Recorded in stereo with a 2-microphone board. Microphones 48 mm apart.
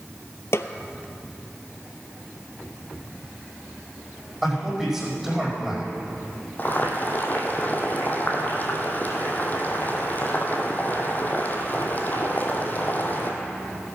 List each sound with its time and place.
0.5 s a snare drum: 70° left (ahead or behind), 0.6 m
4.4 s a man speaking: 5° right (ahead or behind), 5 m
6.6 s boiling: 40° left (ahead or behind), 1.7 m